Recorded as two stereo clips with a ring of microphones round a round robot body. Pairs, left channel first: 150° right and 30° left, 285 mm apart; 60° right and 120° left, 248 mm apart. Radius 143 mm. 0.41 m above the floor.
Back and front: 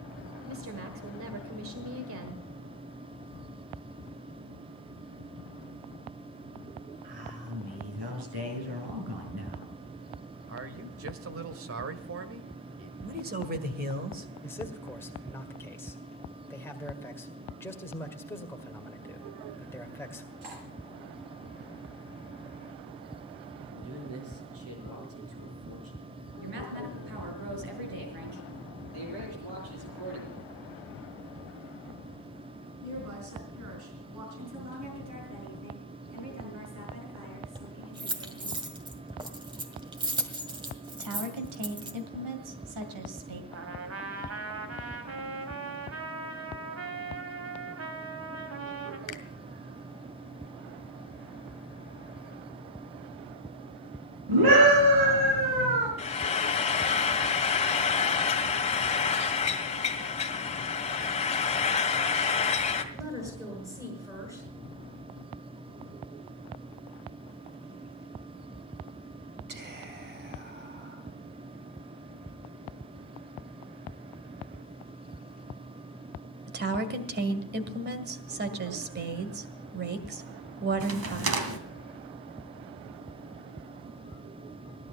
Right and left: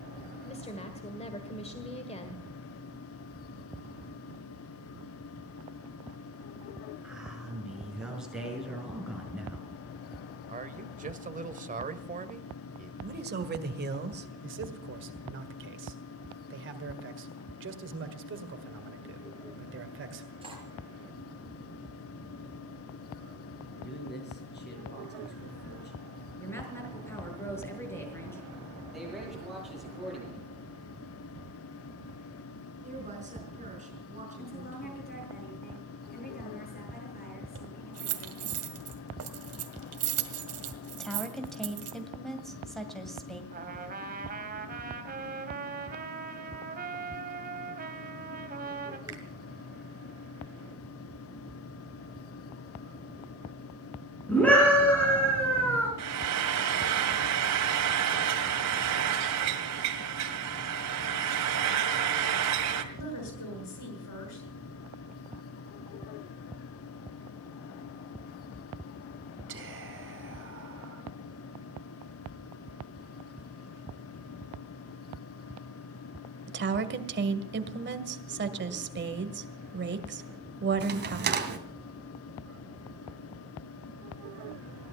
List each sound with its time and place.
0.5 s a woman speaking: straight ahead, 1.6 m
7.0 s a man speaking: 35° left, 6 m
10.5 s a man speaking: 65° left, 1.4 m
13.0 s a man speaking: 80° left, 1.8 m
14.4 s a man speaking: 130° left, 1.9 m
20.4 s cutlery clinking: 50° left, 6 m
23.7 s a man speaking: 10° right, 6 m
26.4 s a woman speaking: 20° left, 6 m
28.9 s a man speaking: 30° left, 9.5 m
32.8 s a woman speaking: 60° left, 4.5 m
34.4 s a woman speaking: 5° right, 9 m
37.5 s keys jangling: 105° left, 2.0 m
40.9 s a woman speaking: 30° left, 2.0 m
43.5 s a trumpet: 70° left, 2 m
49.1 s a finger snap: 165° right, 1.9 m
54.3 s a scream: 25° left, 4.5 m
56.0 s frying: 145° left, 1.9 m
62.9 s a woman speaking: 50° right, 7 m
69.5 s whispering: 85° left, 4 m
76.5 s a woman speaking: 80° left, 1.8 m
80.8 s a crack: 75° left, 2.5 m